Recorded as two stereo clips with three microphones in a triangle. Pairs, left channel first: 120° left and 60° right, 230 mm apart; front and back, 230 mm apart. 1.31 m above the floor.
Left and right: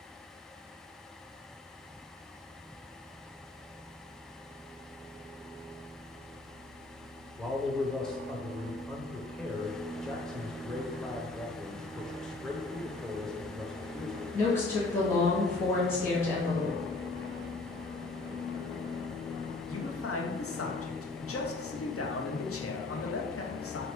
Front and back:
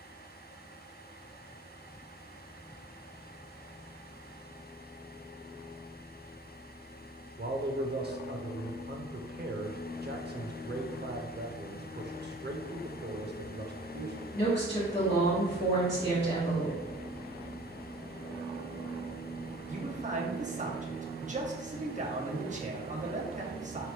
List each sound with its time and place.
7.4 s a man speaking: 155° right, 0.6 m
14.3 s a woman speaking: 50° left, 1.8 m
19.7 s a man speaking: 125° left, 0.7 m